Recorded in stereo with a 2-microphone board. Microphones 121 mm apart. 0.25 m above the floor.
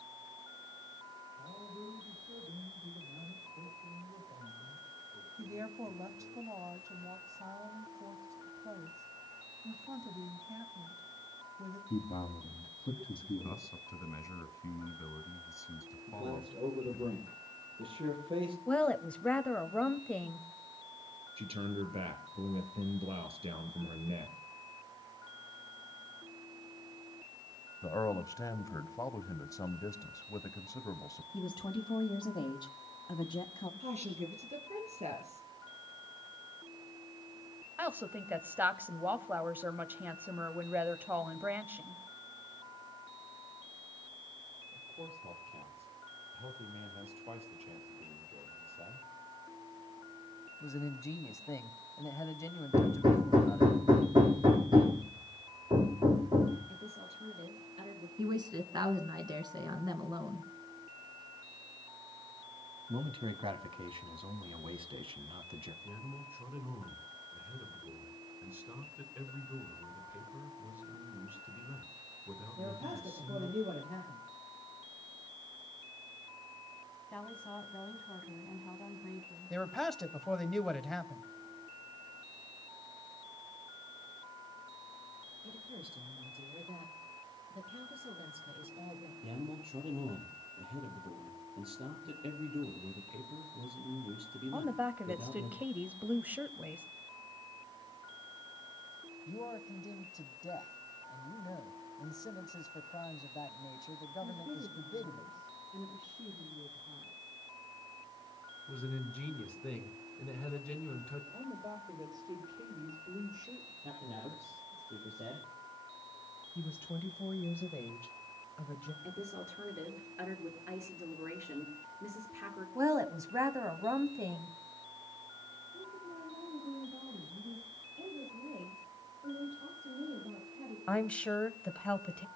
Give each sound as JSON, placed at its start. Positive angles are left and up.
{"t": 1.4, "sound": "a man speaking", "side_deg": -70, "distance_m": 7.5}
{"t": 5.4, "sound": "a woman speaking", "side_deg": -30, "distance_m": 1.6}
{"t": 11.9, "sound": "a man speaking", "side_deg": 50, "distance_m": 1.9}
{"t": 13.4, "sound": "a man speaking", "side_deg": 30, "distance_m": 1.8}
{"t": 16.1, "sound": "a man speaking", "side_deg": -45, "distance_m": 6.0}
{"t": 18.7, "sound": "a woman speaking", "side_deg": 10, "distance_m": 0.9}
{"t": 21.4, "sound": "a man speaking", "side_deg": -55, "distance_m": 3.5}
{"t": 27.8, "sound": "a man speaking", "side_deg": 30, "distance_m": 1.0}
{"t": 31.3, "sound": "a woman speaking", "side_deg": 40, "distance_m": 1.4}
{"t": 33.8, "sound": "a woman speaking", "side_deg": -70, "distance_m": 4.0}
{"t": 37.8, "sound": "a woman speaking", "side_deg": -15, "distance_m": 1.1}
{"t": 44.7, "sound": "a man speaking", "side_deg": -60, "distance_m": 5.5}
{"t": 50.6, "sound": "a man speaking", "side_deg": 25, "distance_m": 1.2}
{"t": 52.7, "sound": "hammering", "side_deg": -40, "distance_m": 8.5}
{"t": 56.7, "sound": "a woman speaking", "side_deg": -60, "distance_m": 5.5}
{"t": 58.2, "sound": "a woman speaking", "side_deg": -35, "distance_m": 2.5}
{"t": 62.9, "sound": "a man speaking", "side_deg": -50, "distance_m": 1.6}
{"t": 65.8, "sound": "a man speaking", "side_deg": -15, "distance_m": 3.5}
{"t": 72.6, "sound": "a man speaking", "side_deg": -65, "distance_m": 6.5}
{"t": 77.1, "sound": "a woman speaking", "side_deg": 10, "distance_m": 2.0}
{"t": 79.5, "sound": "a man speaking", "side_deg": 5, "distance_m": 1.2}
{"t": 85.4, "sound": "a woman speaking", "side_deg": -55, "distance_m": 4.0}
{"t": 89.2, "sound": "a man speaking", "side_deg": -50, "distance_m": 5.5}
{"t": 94.5, "sound": "a woman speaking", "side_deg": -15, "distance_m": 1.0}
{"t": 99.3, "sound": "a man speaking", "side_deg": 35, "distance_m": 1.2}
{"t": 104.2, "sound": "a woman speaking", "side_deg": -40, "distance_m": 3.5}
{"t": 108.7, "sound": "a man speaking", "side_deg": 5, "distance_m": 3.0}
{"t": 111.3, "sound": "a woman speaking", "side_deg": -35, "distance_m": 5.5}
{"t": 113.8, "sound": "a man speaking", "side_deg": -75, "distance_m": 8.5}
{"t": 116.5, "sound": "a woman speaking", "side_deg": 20, "distance_m": 1.5}
{"t": 119.0, "sound": "a woman speaking", "side_deg": -25, "distance_m": 4.5}
{"t": 122.8, "sound": "a woman speaking", "side_deg": -25, "distance_m": 1.5}
{"t": 125.7, "sound": "a woman speaking", "side_deg": -70, "distance_m": 8.0}
{"t": 130.9, "sound": "a woman speaking", "side_deg": 10, "distance_m": 1.1}